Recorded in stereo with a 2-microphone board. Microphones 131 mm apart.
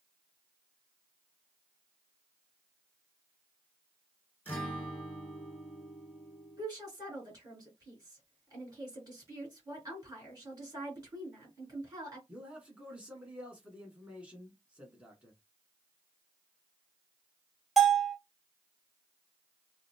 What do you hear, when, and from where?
4.5 s a guitar: 10° left (ahead or behind), 2 m
6.6 s a woman speaking: 30° right (ahead or behind), 1.8 m
12.3 s a man speaking: 10° right (ahead or behind), 1.1 m
17.8 s a bell: centre (ahead or behind), 1.2 m